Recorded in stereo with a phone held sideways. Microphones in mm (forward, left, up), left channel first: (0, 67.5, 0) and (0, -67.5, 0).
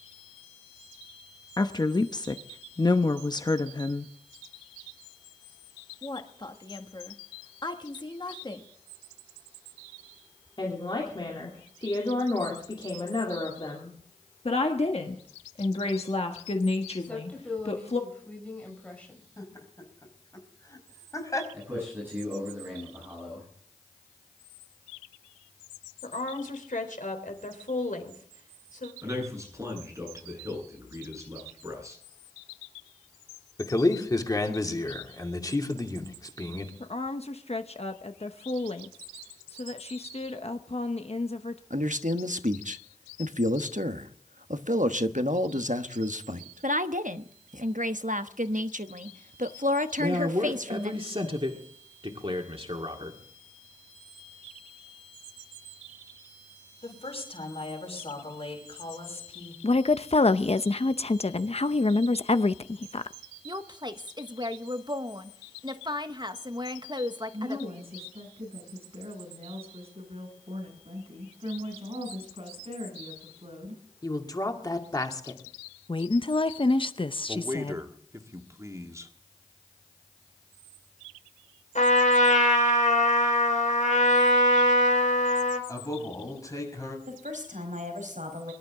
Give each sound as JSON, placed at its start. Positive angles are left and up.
{"t": 1.6, "sound": "a woman speaking", "side_deg": 30, "distance_m": 0.8}
{"t": 6.0, "sound": "a woman speaking", "side_deg": 35, "distance_m": 1.8}
{"t": 10.6, "sound": "a woman speaking", "side_deg": 35, "distance_m": 3.0}
{"t": 14.4, "sound": "a woman speaking", "side_deg": 50, "distance_m": 1.5}
{"t": 17.0, "sound": "a woman speaking", "side_deg": 10, "distance_m": 5.5}
{"t": 19.4, "sound": "laughter", "side_deg": 25, "distance_m": 5.0}
{"t": 21.5, "sound": "a man speaking", "side_deg": -15, "distance_m": 7.5}
{"t": 26.0, "sound": "a woman speaking", "side_deg": 80, "distance_m": 3.5}
{"t": 29.0, "sound": "a man speaking", "side_deg": -25, "distance_m": 9.5}
{"t": 33.6, "sound": "a man speaking", "side_deg": 25, "distance_m": 2.5}
{"t": 36.8, "sound": "a woman speaking", "side_deg": 50, "distance_m": 1.0}
{"t": 41.7, "sound": "a man speaking", "side_deg": -70, "distance_m": 1.1}
{"t": 46.6, "sound": "a woman speaking", "side_deg": -75, "distance_m": 0.9}
{"t": 50.0, "sound": "a man speaking", "side_deg": -45, "distance_m": 1.9}
{"t": 56.8, "sound": "a woman speaking", "side_deg": 45, "distance_m": 5.5}
{"t": 59.6, "sound": "a woman speaking", "side_deg": 50, "distance_m": 0.7}
{"t": 63.5, "sound": "a woman speaking", "side_deg": -35, "distance_m": 1.2}
{"t": 67.3, "sound": "a woman speaking", "side_deg": -45, "distance_m": 7.0}
{"t": 74.0, "sound": "a woman speaking", "side_deg": 30, "distance_m": 2.5}
{"t": 75.9, "sound": "a woman speaking", "side_deg": 40, "distance_m": 0.9}
{"t": 77.3, "sound": "a man speaking", "side_deg": -25, "distance_m": 1.9}
{"t": 81.8, "sound": "a trumpet", "side_deg": 65, "distance_m": 4.5}
{"t": 85.7, "sound": "a man speaking", "side_deg": 25, "distance_m": 7.5}
{"t": 87.1, "sound": "a woman speaking", "side_deg": -70, "distance_m": 4.0}